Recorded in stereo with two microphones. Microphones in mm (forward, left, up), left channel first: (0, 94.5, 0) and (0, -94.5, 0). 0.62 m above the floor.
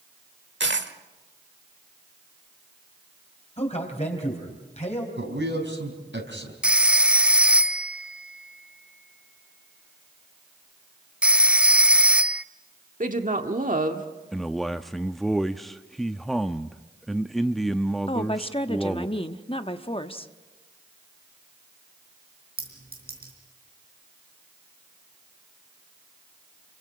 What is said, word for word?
Pocock, Vancouver, pale. But we have some excellent. They did not love. In a laughing voice, he hummed an Indian mother's Oh, by stratagem, lullaby. I mean, not by force.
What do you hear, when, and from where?
0.6 s a dropped coin: 75° right (ahead or behind), 1.2 m
3.6 s a man speaking: 35° left (ahead or behind), 4 m
5.2 s a man speaking: 80° right, 4.5 m
6.6 s a phone ringing: 5° right (ahead or behind), 0.6 m
13.0 s a woman speaking: 45° right (ahead or behind), 1.5 m
14.3 s a man speaking: centre (ahead or behind), 0.5 m
18.1 s a woman speaking: 30° left (ahead or behind), 0.9 m
22.6 s a clink: 55° right (ahead or behind), 5 m